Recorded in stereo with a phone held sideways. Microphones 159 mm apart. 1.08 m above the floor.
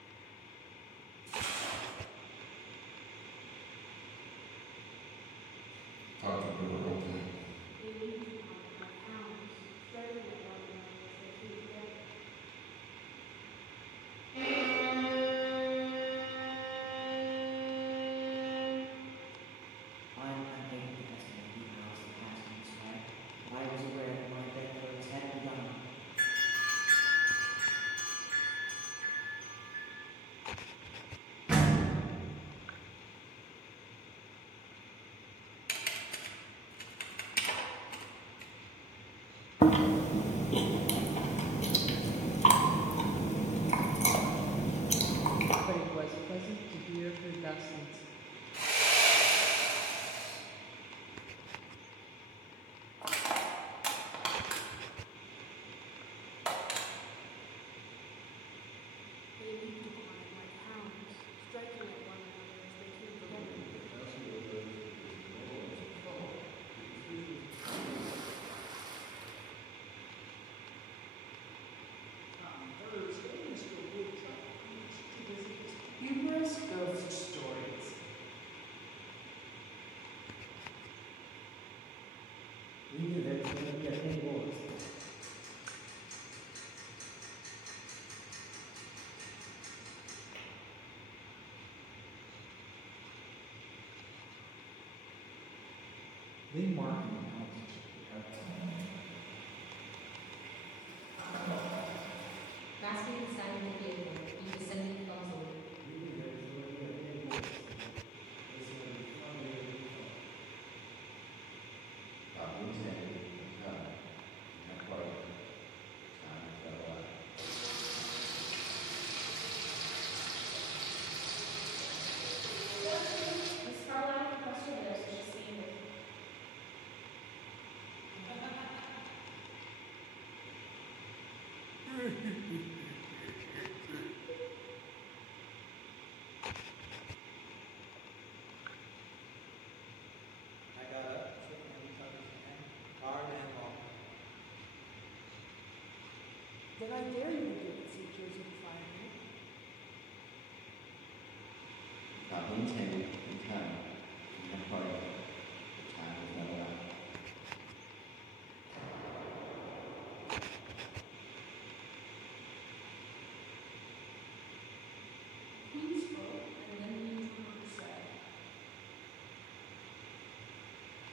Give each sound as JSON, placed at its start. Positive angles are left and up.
{"t": 1.3, "sound": "crumpling", "side_deg": 50, "distance_m": 2.5}
{"t": 5.7, "sound": "a sliding door", "side_deg": -60, "distance_m": 1.1}
{"t": 7.8, "sound": "a woman speaking", "side_deg": 15, "distance_m": 1.9}
{"t": 14.3, "sound": "a violin", "side_deg": 45, "distance_m": 1.7}
{"t": 20.2, "sound": "a man speaking", "side_deg": -40, "distance_m": 0.9}
{"t": 26.2, "sound": "a doorbell", "side_deg": 65, "distance_m": 1.6}
{"t": 31.5, "sound": "a door slam", "side_deg": -5, "distance_m": 1.3}
{"t": 35.7, "sound": "typing on a keyboard", "side_deg": 70, "distance_m": 0.6}
{"t": 37.5, "sound": "dishes clattering", "side_deg": 55, "distance_m": 0.5}
{"t": 39.6, "sound": "chewing", "side_deg": 45, "distance_m": 0.5}
{"t": 45.7, "sound": "a woman speaking", "side_deg": -5, "distance_m": 0.5}
{"t": 48.5, "sound": "sawing", "side_deg": 70, "distance_m": 1.9}
{"t": 53.0, "sound": "crushing", "side_deg": -5, "distance_m": 1.1}
{"t": 59.4, "sound": "a woman speaking", "side_deg": 30, "distance_m": 0.6}
{"t": 63.2, "sound": "a man speaking", "side_deg": -15, "distance_m": 2.0}
{"t": 67.5, "sound": "a splash", "side_deg": -25, "distance_m": 0.6}
{"t": 72.4, "sound": "a woman speaking", "side_deg": -60, "distance_m": 1.3}
{"t": 76.0, "sound": "a woman speaking", "side_deg": 20, "distance_m": 2.0}
{"t": 82.9, "sound": "a man speaking", "side_deg": 15, "distance_m": 1.2}
{"t": 84.7, "sound": "ticking", "side_deg": -30, "distance_m": 2.5}
{"t": 90.3, "sound": "tapping", "side_deg": 70, "distance_m": 3.0}
{"t": 96.5, "sound": "a man speaking", "side_deg": -20, "distance_m": 1.0}
{"t": 98.3, "sound": "a toilet flushing", "side_deg": -55, "distance_m": 0.8}
{"t": 102.8, "sound": "a woman speaking", "side_deg": 80, "distance_m": 1.6}
{"t": 105.8, "sound": "a man speaking", "side_deg": -35, "distance_m": 1.7}
{"t": 112.2, "sound": "a man speaking", "side_deg": 70, "distance_m": 1.4}
{"t": 117.4, "sound": "frying", "side_deg": -25, "distance_m": 1.2}
{"t": 123.6, "sound": "a woman speaking", "side_deg": -60, "distance_m": 1.4}
{"t": 128.1, "sound": "laughter", "side_deg": -55, "distance_m": 2.5}
{"t": 131.9, "sound": "laughter", "side_deg": -20, "distance_m": 0.6}
{"t": 134.3, "sound": "a cowbell", "side_deg": 45, "distance_m": 1.5}
{"t": 140.8, "sound": "a man speaking", "side_deg": -50, "distance_m": 0.9}
{"t": 146.8, "sound": "a woman speaking", "side_deg": 35, "distance_m": 0.8}
{"t": 152.2, "sound": "a man speaking", "side_deg": 45, "distance_m": 1.1}
{"t": 158.7, "sound": "an explosion", "side_deg": 70, "distance_m": 3.0}
{"t": 165.5, "sound": "a woman speaking", "side_deg": -35, "distance_m": 1.7}